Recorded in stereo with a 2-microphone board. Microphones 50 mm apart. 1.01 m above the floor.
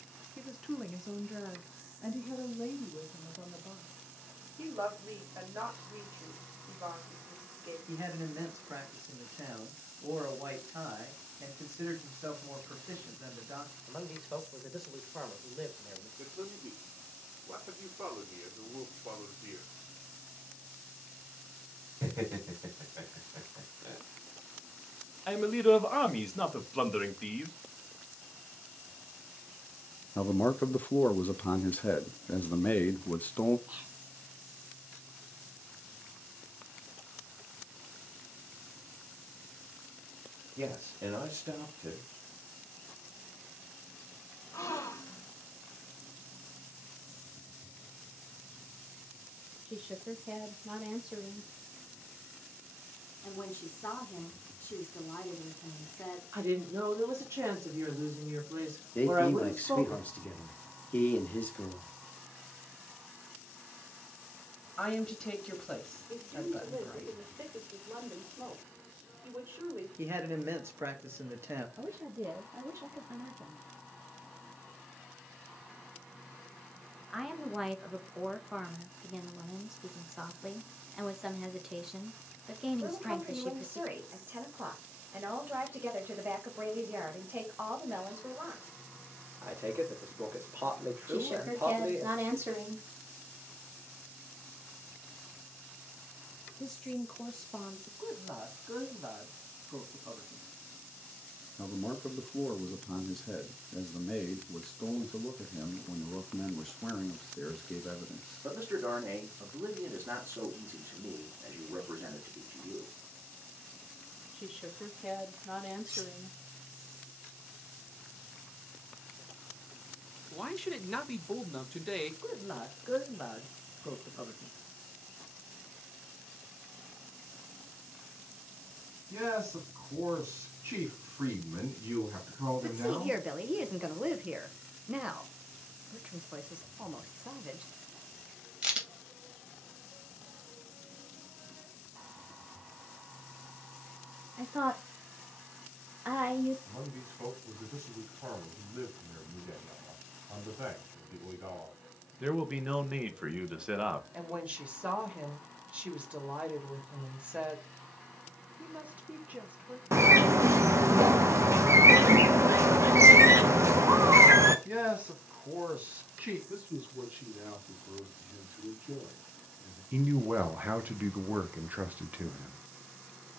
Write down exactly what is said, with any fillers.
He was tooling his own drag, and he had a lady with him upon the box. He loved me and not me too, he vaunted Missus Gates. He had an immense practice in the town, wore a white tie, and considered himself more proficient than the doctor. Among these folk was a dissolute farmer who lived near me. But tell me this, what have you followed me as a wolf follows deer? I am a leader of armies, not of plundering thieves. Now the mark of the floor was upon his head, as the maid was stole. Yes, and I stopped it. She shook her head, not answering. And when she saw him, she was delighted with him and said, I didn't know there was a chance of your losing your place. They'd or be I like sweethearts together, he and his girl. I am to take your place. If he lived in the thickest of London smoke, he would surely... He had an immense practice in the town. I wish I did. I wish I could unearth him. I am the wife of a poor farmer, began the woman, speaking softly, and with some hesitation, but gaining we'll strength as she proceeded. Surrey at ten o'clock, and I'll drive together to the back of Brayley's yard and take all the melons we want. I take it that this book is partly true she shook and her partly... head, not answering. This dream corresponds. Good lad, good lad, quoth the publican. Now the mark of the floor was upon his head, as the maid, who had stolen to look at him when the rough men were swearing upstairs, gave evidence. But Mister Darnay, oblivion is not so easy to me as you represent it to be to you. She shook her head, not answering. Why should it not be bold enough today? Good lad, good lad, quoth the publican. Yes, of course, Chief Friedman, you have to call him now. But see here, Billy, he isn't going to live here. Now. Bertram's voice was almost savage. I thought... I used... Among these folk was a dissolute farmer who lived near Muganyama, on the bank of the Oigawa. There will be no need for you to sit up. And when she saw him, she was delighted with him and said... He must be just what... Yes, of course. Chief, this was what she now proposed to him to enjoy. He knew well how to do the work entrusted to him.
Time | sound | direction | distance
0.4 | a woman speaking | 5° right (ahead or behind) | 0.7 m
4.6 | a woman speaking | 55° right (ahead or behind) | 2.5 m
7.9 | a man speaking | 80° right | 2.5 m
13.9 | a man speaking | centre (ahead or behind) | 1.2 m
16.2 | a man speaking | 65° right (ahead or behind) | 2.5 m
22.0 | laughter | 60° right (ahead or behind) | 2.5 m
25.3 | a man speaking | 5° left (ahead or behind) | 0.9 m
30.1 | a man speaking | 35° left (ahead or behind) | 0.5 m
33.7 | whispering | 30° right (ahead or behind) | 1.0 m
40.6 | a man speaking | 80° right | 1.6 m
44.5 | a gasp | 80° left | 0.7 m
49.6 | a woman speaking | 15° right (ahead or behind) | 0.7 m
53.2 | a woman speaking | 50° left (ahead or behind) | 1.2 m
56.3 | a woman speaking | 65° right (ahead or behind) | 2 m
59.0 | a man speaking | 30° left (ahead or behind) | 1.2 m
64.8 | a woman speaking | 10° left (ahead or behind) | 2 m
66.1 | a woman speaking | 55° right (ahead or behind) | 2.5 m
70.0 | a man speaking | 55° right (ahead or behind) | 1.2 m
71.8 | a woman speaking | 65° right (ahead or behind) | 1.0 m
77.1 | a woman speaking | 10° right (ahead or behind) | 1.0 m
82.8 | a woman speaking | 40° right (ahead or behind) | 2 m
89.4 | a man speaking | 55° right (ahead or behind) | 1.9 m
91.1 | a woman speaking | 55° right (ahead or behind) | 2 m
96.6 | a woman speaking | 10° left (ahead or behind) | 0.9 m
98.0 | a man speaking | 40° right (ahead or behind) | 2 m
101.6 | a man speaking | 5° left (ahead or behind) | 0.9 m
108.4 | a man speaking | 55° right (ahead or behind) | 2 m
114.3 | a woman speaking | 10° right (ahead or behind) | 1.5 m
115.9 | cutlery clinking | 65° right (ahead or behind) | 1.0 m
120.3 | a man speaking | centre (ahead or behind) | 0.7 m
122.2 | a man speaking | centre (ahead or behind) | 1.0 m
129.1 | a man speaking | 60° right (ahead or behind) | 3 m
132.6 | a woman speaking | 20° right (ahead or behind) | 0.8 m
138.6 | a crack | 20° right (ahead or behind) | 1.7 m
144.4 | a woman speaking | 40° right (ahead or behind) | 1.6 m
146.7 | a man speaking | 65° right (ahead or behind) | 3 m
152.2 | a man speaking | 20° right (ahead or behind) | 0.7 m
154.1 | a woman speaking | 25° right (ahead or behind) | 1.5 m
158.6 | a woman speaking | 30° right (ahead or behind) | 1.0 m
159.9 | a bird | 65° right (ahead or behind) | 0.6 m
164.7 | a man speaking | 35° right (ahead or behind) | 2 m
166.5 | a man speaking | 35° right (ahead or behind) | 1.9 m
169.9 | a man speaking | 35° right (ahead or behind) | 0.6 m